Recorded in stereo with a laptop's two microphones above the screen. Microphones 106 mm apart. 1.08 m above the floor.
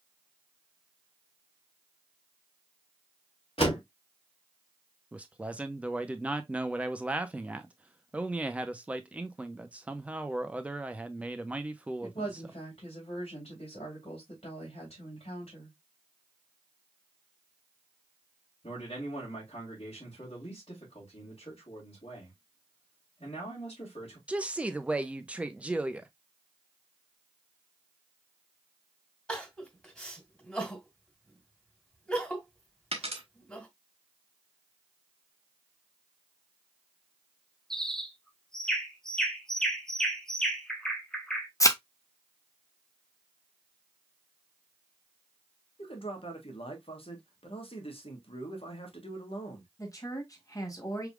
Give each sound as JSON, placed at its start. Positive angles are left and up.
{"t": 3.6, "sound": "a door slam", "side_deg": 60, "distance_m": 2.5}
{"t": 5.1, "sound": "a man speaking", "side_deg": -15, "distance_m": 0.9}
{"t": 12.0, "sound": "a woman speaking", "side_deg": 70, "distance_m": 2.5}
{"t": 18.6, "sound": "a man speaking", "side_deg": 60, "distance_m": 2.5}
{"t": 24.3, "sound": "a woman speaking", "side_deg": -10, "distance_m": 0.8}
{"t": 29.3, "sound": "crying", "side_deg": 10, "distance_m": 2.0}
{"t": 32.9, "sound": "a dropped coin", "side_deg": -70, "distance_m": 1.1}
{"t": 37.7, "sound": "a bird", "side_deg": 5, "distance_m": 0.8}
{"t": 41.6, "sound": "a thud", "side_deg": 30, "distance_m": 0.5}
{"t": 45.8, "sound": "a man speaking", "side_deg": 60, "distance_m": 1.2}
{"t": 49.8, "sound": "a woman speaking", "side_deg": 30, "distance_m": 1.9}